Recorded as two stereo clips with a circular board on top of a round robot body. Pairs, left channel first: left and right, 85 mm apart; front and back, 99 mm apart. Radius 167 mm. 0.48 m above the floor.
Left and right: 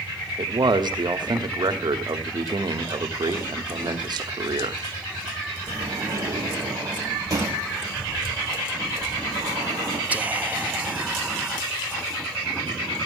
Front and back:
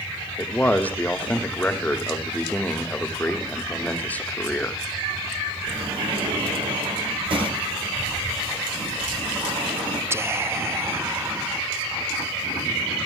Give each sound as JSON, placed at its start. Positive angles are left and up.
{"t": 0.4, "sound": "a man speaking", "azimuth_deg": -70, "distance_m": 1.4}
{"t": 5.7, "sound": "a sliding door", "azimuth_deg": -140, "distance_m": 2.5}
{"t": 10.1, "sound": "whispering", "azimuth_deg": -140, "distance_m": 0.7}